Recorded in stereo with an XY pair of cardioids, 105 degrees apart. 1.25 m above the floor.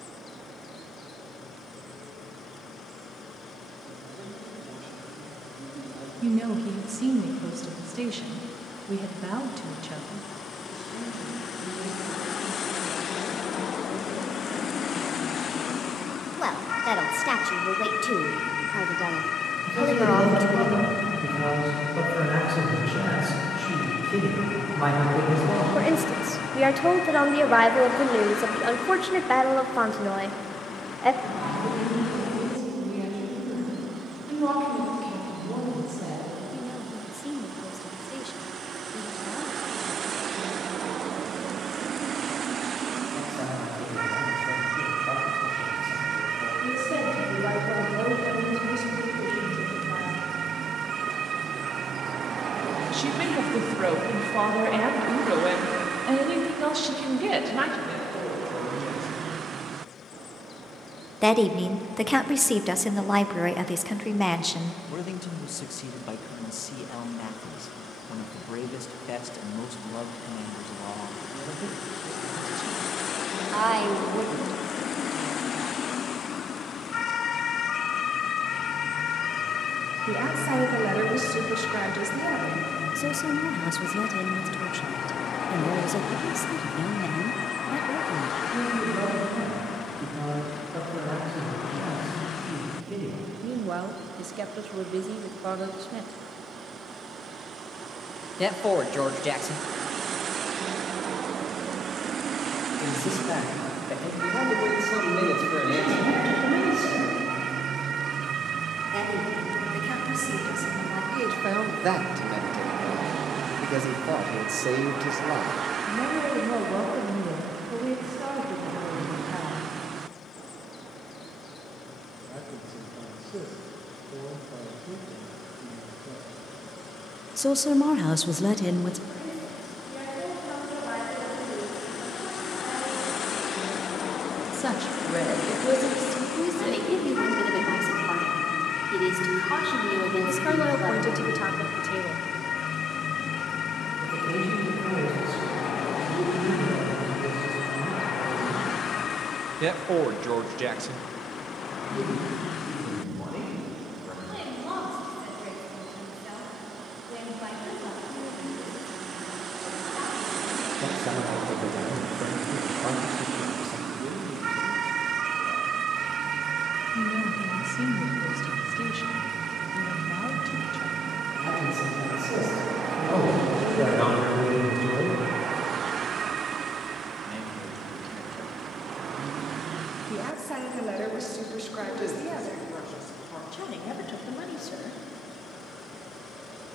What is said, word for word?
You know he had seen me close to the station. We had bowed to each other. Well, that old statue will wait too, cried Adela, pulling her off into the room. Because, but for an accident chance, she, Kitty, might have been as well. For instance, we are told that on the arrival of the news of the unfortunate Battle of Fontenoy, F She may have the throat and father and Udo and, and anything else she can get, might have. That evening, the Count received us in the library of his country mansion. Worthington was succeeded by Colonel C L Matthews, one of the bravest, best, and most loved commanders of all. I wouldn't. The outside of the letter was superscribed as the other. So Sir Morehouse was let in with torchlight, and there was a pretty sight of young men at work. Meanwhile, his captors were busy with Father Smith. Step forward, George Jackson. Is this back? We had to wait some minutes for an answer. That evening, the Count received us in the library. He had found that to meditate upon, because he thought he had saved his life. Never really more welcome here, but we had started with the whole in town. So Sir Morehouse was let in with... Such bread. It was exclusive. Let me give you one bit of advice at heart. It is to caution you against... Miss Carlyle pointed to the top of the table. Step forward, George Jackson. You know, he had seen me close to the station. We had bowed to each other. I can say that assist. Oh, that honor really enjoyed. The outside of the letter was superscribed as the other. Johnny never took the money, sir.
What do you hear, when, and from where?
3.9 s a man speaking: 50° right, 2.5 m
6.2 s a woman speaking: 30° right, 1.3 m
10.7 s a woman speaking: 25° right, 3.5 m
16.4 s a woman speaking: 35° left, 0.9 m
19.6 s a man speaking: 10° right, 4 m
25.8 s a woman speaking: 5° left, 0.6 m
31.2 s a woman speaking: 45° right, 4 m
36.5 s a woman speaking: 5° left, 0.7 m
43.1 s a man speaking: 20° right, 2.5 m
46.6 s a woman speaking: 70° right, 3 m
52.9 s a woman speaking: 40° right, 1.4 m
57.9 s a man speaking: 30° right, 5 m
61.2 s a woman speaking: 5° left, 0.6 m
64.9 s a man speaking: 60° left, 0.6 m
71.2 s a man speaking: 40° right, 1.7 m
73.5 s a woman speaking: 45° right, 1.1 m
80.0 s a woman speaking: 70° right, 1.6 m
83.0 s a woman speaking: 45° left, 0.5 m
88.4 s a man speaking: 20° right, 2.5 m
93.4 s a woman speaking: 60° right, 0.6 m
98.4 s a man speaking: 20° left, 0.7 m
102.8 s a man speaking: 45° left, 1.9 m
104.2 s a man speaking: 20° left, 3.5 m
105.7 s a woman speaking: 65° right, 2.5 m
108.9 s a woman speaking: 65° right, 3 m
111.1 s a man speaking: 65° right, 0.7 m
115.8 s a woman speaking: 40° right, 1.3 m
122.3 s a man speaking: 20° right, 1.3 m
127.4 s a woman speaking: 15° left, 0.6 m
129.1 s a woman speaking: 5° left, 3 m
134.5 s a woman speaking: 15° left, 1.7 m
136.5 s a woman speaking: 20° left, 3 m
140.3 s a woman speaking: 40° left, 0.7 m
144.0 s a man speaking: 40° right, 4 m
149.6 s a man speaking: 60° right, 0.6 m
151.8 s a man speaking: 10° left, 3 m
154.3 s a woman speaking: 50° right, 5 m
160.8 s a man speaking: 55° right, 0.9 m
163.9 s a man speaking: 60° right, 1.4 m
166.9 s a woman speaking: 25° left, 1.3 m
171.4 s a man speaking: 65° right, 4.5 m
173.1 s a man speaking: 5° right, 4 m
177.2 s a man speaking: 45° right, 2 m
180.1 s a woman speaking: 25° right, 1.9 m
181.8 s a woman speaking: 5° left, 3.5 m
183.5 s a woman speaking: 65° left, 1.7 m